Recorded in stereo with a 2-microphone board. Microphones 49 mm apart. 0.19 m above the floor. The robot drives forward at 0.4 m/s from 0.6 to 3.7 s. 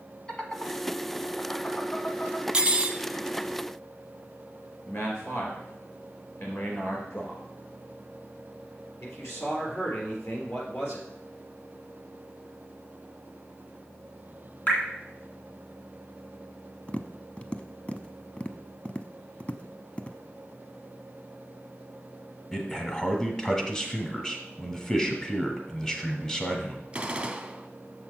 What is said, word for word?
Matt five and Reynard draw. If you saw or heard anything, what was it? It had hardly touched his fingers when the fish appeared in the stream beside him.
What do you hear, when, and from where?
0.3 s laughter: 20° left (ahead or behind), 1.2 m; by 2.4 s 25° left (ahead or behind), 1.0 m
2.5 s cutlery clinking: 20° right (ahead or behind), 0.7 m
4.8 s a man speaking: 60° left (ahead or behind), 4 m
9.0 s a man speaking: 70° left (ahead or behind), 3 m
14.7 s dripping: 45° left (ahead or behind), 2 m
16.9 s tapping: 30° left (ahead or behind), 0.5 m
22.5 s a man speaking: 15° left (ahead or behind), 1.3 m
26.9 s a gunshot: 20° right (ahead or behind), 0.6 m